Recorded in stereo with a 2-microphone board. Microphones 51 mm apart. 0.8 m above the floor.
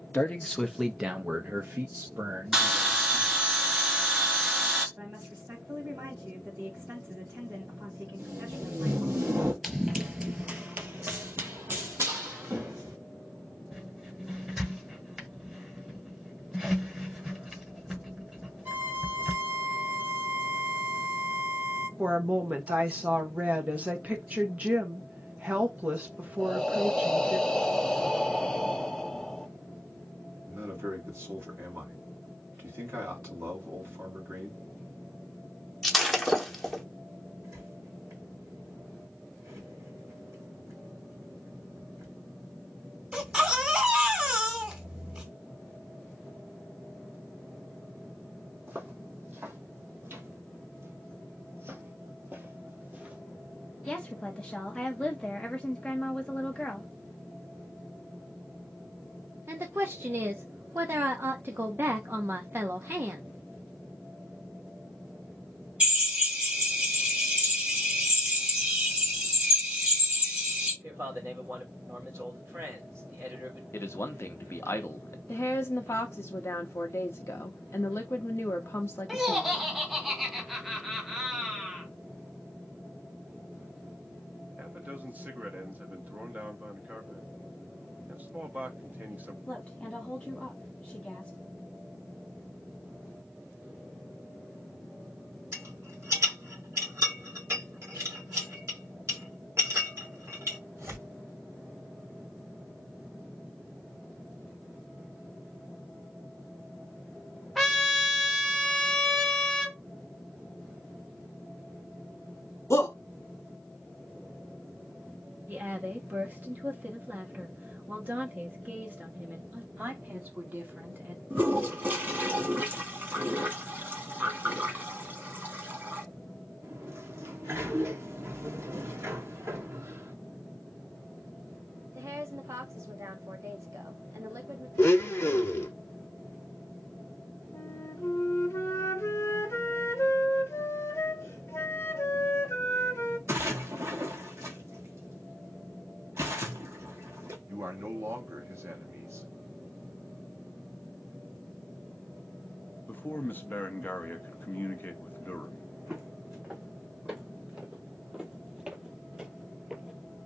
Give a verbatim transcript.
Darting swiftly downward, her feet spurned. I must respectfully remind you that the expenses attendant upon taking possession of my home. For a moment I saw red as I pictured Jim, helpless before approaching Jim. I'm not a very good soldier, am I? Do you think I ought to love old Farmer Green? Yes, replied the shell. I have lived there ever since Grandma was a little girl. And the question is whether I ought to go back on my fellow hand. Here found the name of one of Norman's old friends, the editor of it. It is one thing to be idle. The hares and the foxes were down four days ago, and the liquid manure pumps like a sewer. Half a dozen cigarette ends have been thrown down by the carpet. A small box containing some... Float, and I'll hold you up, she gasped. The Abbé burst into a fit of laughter, while Dantes gazed on him, and my pets were different, and... The hares and the foxes were down four days ago, and the liquid... You are no longer his enemies. Before Miss Berengaria could communicate with Durham,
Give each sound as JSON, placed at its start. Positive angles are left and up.
{"t": 0.1, "sound": "a man speaking", "side_deg": 30, "distance_m": 0.7}
{"t": 2.5, "sound": "a bell", "side_deg": -15, "distance_m": 0.8}
{"t": 5.0, "sound": "a woman speaking", "side_deg": -55, "distance_m": 1.5}
{"t": 8.2, "sound": "tape being pulled", "side_deg": -50, "distance_m": 1.0}
{"t": 9.6, "sound": "running footsteps", "side_deg": -5, "distance_m": 0.8}
{"t": 13.7, "sound": "a squeak", "side_deg": -10, "distance_m": 1.3}
{"t": 18.6, "sound": "a violin", "side_deg": -40, "distance_m": 2.5}
{"t": 22.0, "sound": "a woman speaking", "side_deg": -30, "distance_m": 0.9}
{"t": 26.4, "sound": "breathing", "side_deg": 10, "distance_m": 0.5}
{"t": 30.5, "sound": "a man speaking", "side_deg": -50, "distance_m": 1.8}
{"t": 35.8, "sound": "breaking glass", "side_deg": 5, "distance_m": 0.8}
{"t": 37.4, "sound": "a squeak", "side_deg": -65, "distance_m": 2.5}
{"t": 43.1, "sound": "a baby crying", "side_deg": -20, "distance_m": 1.3}
{"t": 48.7, "sound": "footsteps", "side_deg": -35, "distance_m": 2.0}
{"t": 53.9, "sound": "a woman speaking", "side_deg": 15, "distance_m": 0.6}
{"t": 59.5, "sound": "a woman speaking", "side_deg": -45, "distance_m": 0.5}
{"t": 65.8, "sound": "a drill", "side_deg": -25, "distance_m": 2.5}
{"t": 70.8, "sound": "a man speaking", "side_deg": -55, "distance_m": 2.5}
{"t": 73.7, "sound": "a man speaking", "side_deg": 55, "distance_m": 0.7}
{"t": 75.3, "sound": "a woman speaking", "side_deg": 55, "distance_m": 0.6}
{"t": 79.1, "sound": "laughter", "side_deg": -5, "distance_m": 1.0}
{"t": 84.6, "sound": "a man speaking", "side_deg": -35, "distance_m": 0.8}
{"t": 89.5, "sound": "a woman speaking", "side_deg": 20, "distance_m": 1.0}
{"t": 95.5, "sound": "a rattle", "side_deg": -60, "distance_m": 1.9}
{"t": 100.8, "sound": "tearing paper", "side_deg": -65, "distance_m": 2.5}
{"t": 107.5, "sound": "a trumpet", "side_deg": 0, "distance_m": 1.1}
{"t": 112.7, "sound": "a shout", "side_deg": 60, "distance_m": 0.8}
{"t": 115.5, "sound": "a woman speaking", "side_deg": -35, "distance_m": 1.2}
{"t": 119.8, "sound": "a woman speaking", "side_deg": -40, "distance_m": 1.4}
{"t": 121.3, "sound": "a toilet flushing", "side_deg": -35, "distance_m": 1.2}
{"t": 126.6, "sound": "a sliding door", "side_deg": -55, "distance_m": 0.6}
{"t": 131.9, "sound": "a woman speaking", "side_deg": -70, "distance_m": 0.9}
{"t": 134.8, "sound": "a blender", "side_deg": 55, "distance_m": 0.7}
{"t": 137.5, "sound": "a flute", "side_deg": 65, "distance_m": 0.9}
{"t": 143.3, "sound": "a splash", "side_deg": -65, "distance_m": 1.1}
{"t": 147.5, "sound": "a man speaking", "side_deg": -60, "distance_m": 1.1}
{"t": 152.9, "sound": "a man speaking", "side_deg": 40, "distance_m": 0.5}
{"t": 155.9, "sound": "footsteps", "side_deg": -15, "distance_m": 2.0}